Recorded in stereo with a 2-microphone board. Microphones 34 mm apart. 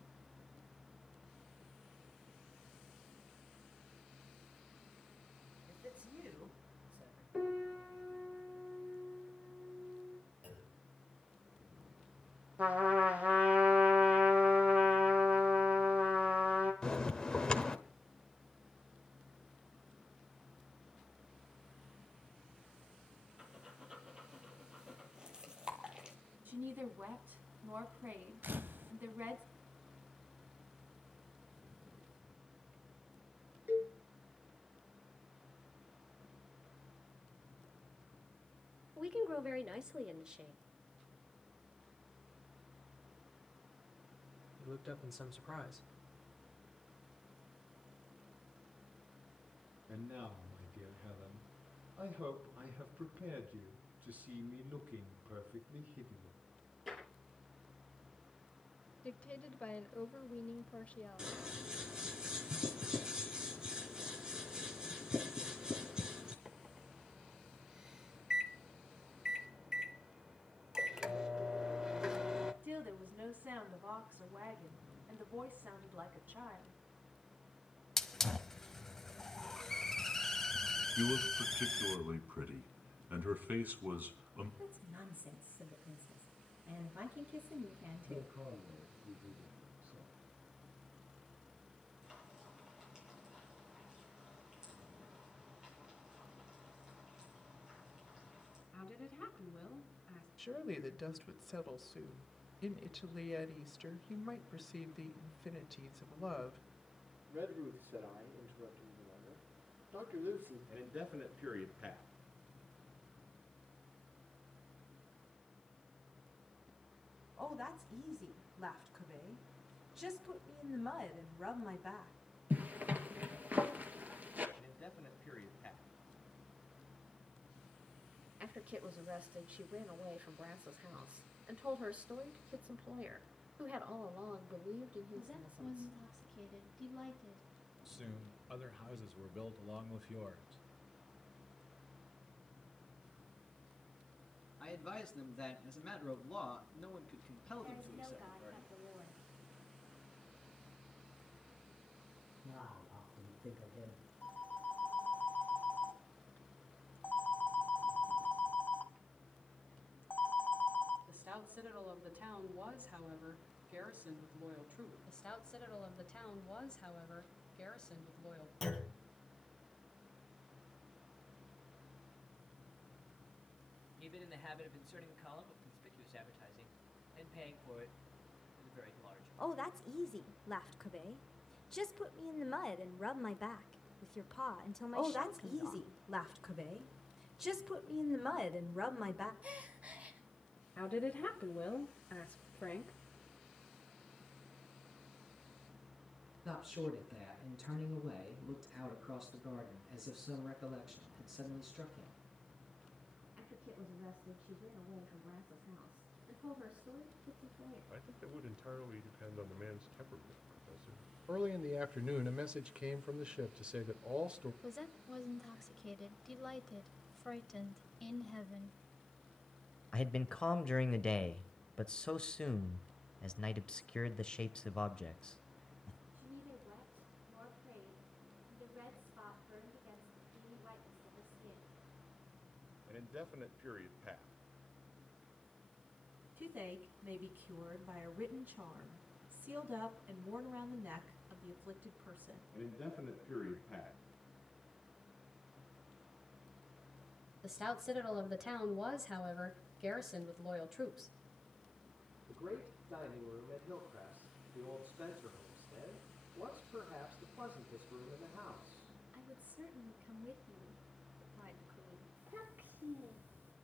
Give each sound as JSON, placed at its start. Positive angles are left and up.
{"t": 5.7, "sound": "a man speaking", "side_deg": -40, "distance_m": 3.5}
{"t": 7.3, "sound": "a piano", "side_deg": -15, "distance_m": 4.5}
{"t": 10.4, "sound": "a clunk", "side_deg": -50, "distance_m": 6.5}
{"t": 12.6, "sound": "a trumpet", "side_deg": -50, "distance_m": 2.5}
{"t": 16.8, "sound": "a bell", "side_deg": 25, "distance_m": 1.4}
{"t": 23.4, "sound": "breathing", "side_deg": -25, "distance_m": 2.0}
{"t": 26.4, "sound": "a woman speaking", "side_deg": -70, "distance_m": 2.5}
{"t": 28.4, "sound": "a camera shutter", "side_deg": -75, "distance_m": 0.6}
{"t": 33.7, "sound": "a cowbell", "side_deg": -70, "distance_m": 3.5}
{"t": 39.0, "sound": "a woman speaking", "side_deg": -20, "distance_m": 1.3}
{"t": 44.6, "sound": "a man speaking", "side_deg": 0, "distance_m": 1.4}
{"t": 49.9, "sound": "a man speaking", "side_deg": -55, "distance_m": 4.5}
{"t": 56.9, "sound": "tapping", "side_deg": -5, "distance_m": 8.0}
{"t": 59.0, "sound": "a woman speaking", "side_deg": 45, "distance_m": 1.1}
{"t": 61.2, "sound": "scissors", "side_deg": -25, "distance_m": 3.0}
{"t": 66.5, "sound": "a microwave", "side_deg": -15, "distance_m": 0.9}
{"t": 72.6, "sound": "a woman speaking", "side_deg": -65, "distance_m": 3.5}
{"t": 78.0, "sound": "a hiss", "side_deg": 10, "distance_m": 1.1}
{"t": 81.0, "sound": "a man speaking", "side_deg": -65, "distance_m": 3.5}
{"t": 84.6, "sound": "a woman speaking", "side_deg": -65, "distance_m": 6.5}
{"t": 88.1, "sound": "a man speaking", "side_deg": -70, "distance_m": 3.5}
{"t": 92.0, "sound": "frying", "side_deg": -20, "distance_m": 9.5}
{"t": 98.7, "sound": "a woman speaking", "side_deg": 30, "distance_m": 4.0}
{"t": 100.4, "sound": "a woman speaking", "side_deg": 5, "distance_m": 1.6}
{"t": 107.3, "sound": "a man speaking", "side_deg": -80, "distance_m": 6.5}
{"t": 110.7, "sound": "a man speaking", "side_deg": -40, "distance_m": 4.0}
{"t": 117.4, "sound": "a woman speaking", "side_deg": -10, "distance_m": 3.0}
{"t": 122.5, "sound": "a zipper", "side_deg": -65, "distance_m": 2.0}
{"t": 124.6, "sound": "a man speaking", "side_deg": 40, "distance_m": 3.0}
{"t": 128.4, "sound": "a woman speaking", "side_deg": -40, "distance_m": 1.7}
{"t": 135.2, "sound": "a woman speaking", "side_deg": -5, "distance_m": 7.0}
{"t": 137.8, "sound": "a man speaking", "side_deg": -5, "distance_m": 1.7}
{"t": 144.6, "sound": "a man speaking", "side_deg": 20, "distance_m": 3.5}
{"t": 147.6, "sound": "a woman speaking", "side_deg": -60, "distance_m": 3.5}
{"t": 152.4, "sound": "a man speaking", "side_deg": -15, "distance_m": 5.0}
{"t": 154.2, "sound": "a phone ringing", "side_deg": 70, "distance_m": 1.6}
{"t": 161.1, "sound": "a woman speaking", "side_deg": -55, "distance_m": 3.0}
{"t": 165.1, "sound": "a woman speaking", "side_deg": 30, "distance_m": 1.8}
{"t": 168.6, "sound": "a clunk", "side_deg": 5, "distance_m": 3.5}
{"t": 174.0, "sound": "a man speaking", "side_deg": -5, "distance_m": 3.0}
{"t": 179.4, "sound": "a woman speaking", "side_deg": 15, "distance_m": 1.1}
{"t": 184.9, "sound": "a woman speaking", "side_deg": -10, "distance_m": 1.5}
{"t": 189.4, "sound": "a gasp", "side_deg": -40, "distance_m": 1.6}
{"t": 190.8, "sound": "a woman speaking", "side_deg": 45, "distance_m": 1.3}
{"t": 196.4, "sound": "a man speaking", "side_deg": -10, "distance_m": 4.5}
{"t": 203.4, "sound": "a woman speaking", "side_deg": -40, "distance_m": 3.5}
{"t": 207.9, "sound": "a man speaking", "side_deg": -30, "distance_m": 1.4}
{"t": 211.3, "sound": "a man speaking", "side_deg": -30, "distance_m": 1.1}
{"t": 214.6, "sound": "a woman speaking", "side_deg": 5, "distance_m": 1.4}
{"t": 219.9, "sound": "a man speaking", "side_deg": 30, "distance_m": 1.1}
{"t": 226.1, "sound": "a woman speaking", "side_deg": -70, "distance_m": 5.0}
{"t": 232.9, "sound": "a man speaking", "side_deg": -25, "distance_m": 1.2}
{"t": 236.4, "sound": "a woman speaking", "side_deg": -65, "distance_m": 3.5}
{"t": 242.5, "sound": "a man speaking", "side_deg": 10, "distance_m": 3.5}
{"t": 247.4, "sound": "a woman speaking", "side_deg": -10, "distance_m": 2.0}
{"t": 252.3, "sound": "a man speaking", "side_deg": -55, "distance_m": 9.5}
{"t": 259.1, "sound": "a woman speaking", "side_deg": -60, "distance_m": 3.5}
{"t": 262.2, "sound": "a child speaking", "side_deg": -80, "distance_m": 5.0}